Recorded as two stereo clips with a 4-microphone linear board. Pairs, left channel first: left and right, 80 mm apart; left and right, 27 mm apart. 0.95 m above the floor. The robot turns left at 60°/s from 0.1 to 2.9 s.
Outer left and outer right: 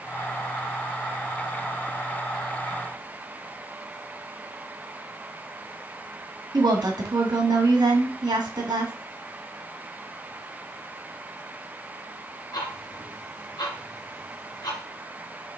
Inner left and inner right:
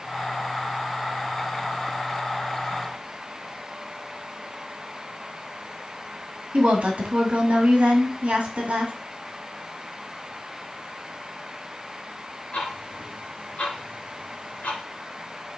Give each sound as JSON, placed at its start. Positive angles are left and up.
{"t": 6.5, "sound": "a woman speaking", "side_deg": -55, "distance_m": 1.7}
{"t": 12.5, "sound": "ticking", "side_deg": 60, "distance_m": 2.0}